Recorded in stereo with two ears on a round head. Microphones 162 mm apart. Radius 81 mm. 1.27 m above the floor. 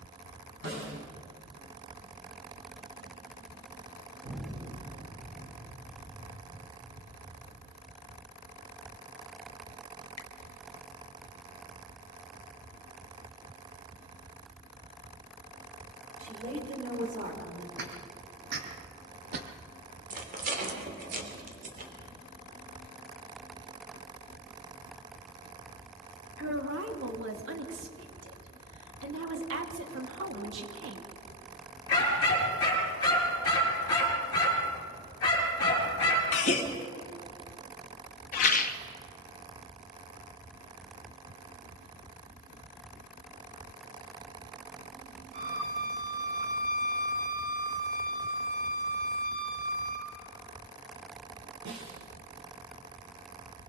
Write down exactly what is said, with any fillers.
She laid the Noah's Ark on the ground. Her arrival was unexpected, and I was absent from home when she came.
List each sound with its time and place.
0.6 s a snare drum: 75° right (ahead or behind), 9.5 m
4.2 s an explosion: 45° right (ahead or behind), 7.5 m
10.2 s a finger snap: 85° left, 1.0 m
16.2 s a woman speaking: 45° right (ahead or behind), 4.5 m
17.8 s footsteps: 65° right (ahead or behind), 3 m; by 19.5 s 45° right (ahead or behind), 2.0 m
20.1 s a rattle: 50° right (ahead or behind), 3 m
26.4 s a woman speaking: 80° right, 2.5 m
31.9 s a dog barking: 25° left (ahead or behind), 6 m
36.3 s a gasp: 40° left (ahead or behind), 2 m
38.3 s a rattle: 45° left (ahead or behind), 1.0 m
45.3 s a violin: 50° right (ahead or behind), 5.5 m
51.6 s a snare drum: 75° right (ahead or behind), 4.5 m